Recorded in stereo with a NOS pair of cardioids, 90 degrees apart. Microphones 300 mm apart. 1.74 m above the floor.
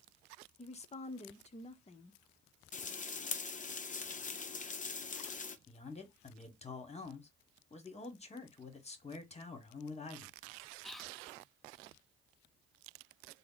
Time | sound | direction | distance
0.6 | a woman speaking | 25° left | 0.7 m
2.7 | frying | 30° left | 0.6 m
5.7 | a man speaking | 25° left | 1.2 m
10.8 | whispering | straight ahead | 0.8 m